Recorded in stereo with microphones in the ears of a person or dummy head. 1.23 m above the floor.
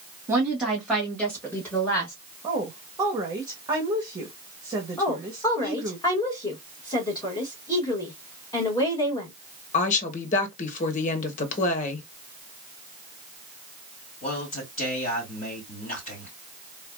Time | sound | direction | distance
0.3 | a woman speaking | 10° right (ahead or behind) | 1.5 m
2.4 | a woman speaking | 15° right (ahead or behind) | 0.9 m
5.0 | a woman speaking | 20° left (ahead or behind) | 1.6 m
9.7 | a woman speaking | 40° left (ahead or behind) | 0.9 m
14.2 | a man speaking | 40° left (ahead or behind) | 2.5 m